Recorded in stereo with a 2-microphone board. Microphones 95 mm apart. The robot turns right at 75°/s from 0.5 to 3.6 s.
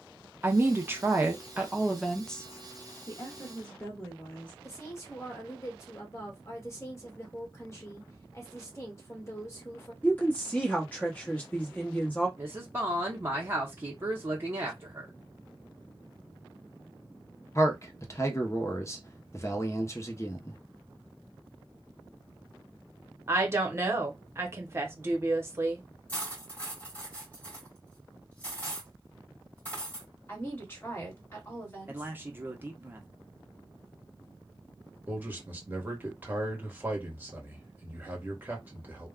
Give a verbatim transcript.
I mean to try it, at all events. The effort was doubly wise. The saints who are alluded to above are the saints of the whole country, as distinct from those who... For you can see how treacherous these Indians are. Missus Bond, my housekeeper, is looking after her. Hark! A tiger roars. The valley answers again. I don't know, I confess dubiously. I mean to try it, at all events. At last she drew a deep breath. Soldiers must never get tired of fighting, Sonny, and you have your captain to help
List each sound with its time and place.
0.4 s a woman speaking: 20° right (ahead or behind), 0.6 m; by 2.5 s 10° left (ahead or behind), 0.6 m
3.1 s a woman speaking: 110° left, 1.2 m; by 4.5 s 150° left, 1.2 m
4.6 s a woman speaking: 30° left (ahead or behind), 1.5 m
10.0 s a woman speaking: 20° left (ahead or behind), 1.2 m
12.4 s a woman speaking: 25° right (ahead or behind), 0.7 m
17.6 s a man speaking: 30° left (ahead or behind), 0.7 m
23.3 s a woman speaking: 25° right (ahead or behind), 0.9 m
26.1 s cutlery clinking: 15° left (ahead or behind), 2 m
30.3 s a woman speaking: 25° left (ahead or behind), 1.7 m
31.9 s a man speaking: 20° right (ahead or behind), 0.8 m
35.1 s a man speaking: 20° right (ahead or behind), 1.1 m